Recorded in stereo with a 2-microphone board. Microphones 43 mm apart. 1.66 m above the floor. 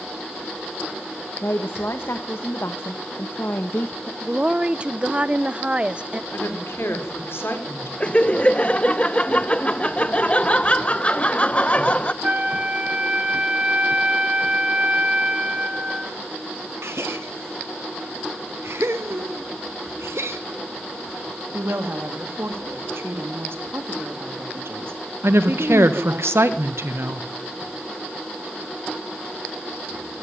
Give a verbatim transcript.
Now the sliced apples in the batter and crying deep, "Glory to God in the highest." And I didn't care for excitement. He will, however, forthwith treat him most perfectly without beverages. I never cared for excitement, you know.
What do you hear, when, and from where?
1.4 s a woman speaking: 65° left (ahead or behind), 1.4 m
4.2 s a woman speaking: 30° right (ahead or behind), 0.9 m
6.3 s a woman speaking: 70° left (ahead or behind), 4 m
8.0 s laughter: 30° left (ahead or behind), 1.1 m
12.2 s a flute: 35° right (ahead or behind), 3.5 m
16.8 s a gasp: 80° right, 1.6 m
21.5 s a woman speaking: 70° right (ahead or behind), 3 m
25.2 s a woman speaking: 75° right (ahead or behind), 1.8 m